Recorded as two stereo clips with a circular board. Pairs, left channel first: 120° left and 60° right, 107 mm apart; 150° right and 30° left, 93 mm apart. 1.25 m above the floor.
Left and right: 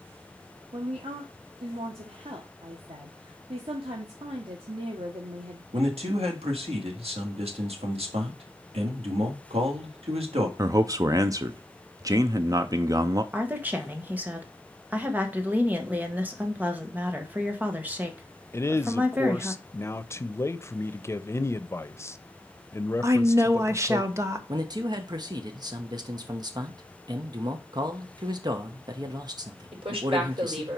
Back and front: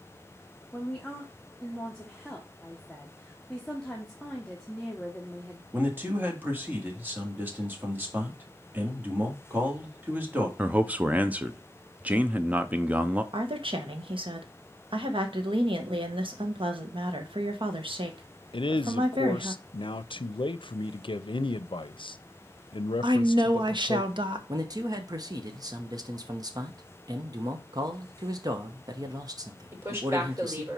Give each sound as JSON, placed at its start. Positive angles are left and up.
{"t": 0.7, "sound": "a woman speaking", "azimuth_deg": -65, "distance_m": 1.1}
{"t": 5.7, "sound": "a man speaking", "azimuth_deg": -40, "distance_m": 1.9}
{"t": 10.6, "sound": "a man speaking", "azimuth_deg": -30, "distance_m": 0.5}
{"t": 13.3, "sound": "a woman speaking", "azimuth_deg": 15, "distance_m": 1.1}
{"t": 18.5, "sound": "a man speaking", "azimuth_deg": -175, "distance_m": 0.5}
{"t": 23.0, "sound": "a woman speaking", "azimuth_deg": 0, "distance_m": 0.9}
{"t": 24.5, "sound": "a man speaking", "azimuth_deg": -10, "distance_m": 1.1}
{"t": 29.7, "sound": "a woman speaking", "azimuth_deg": -30, "distance_m": 4.0}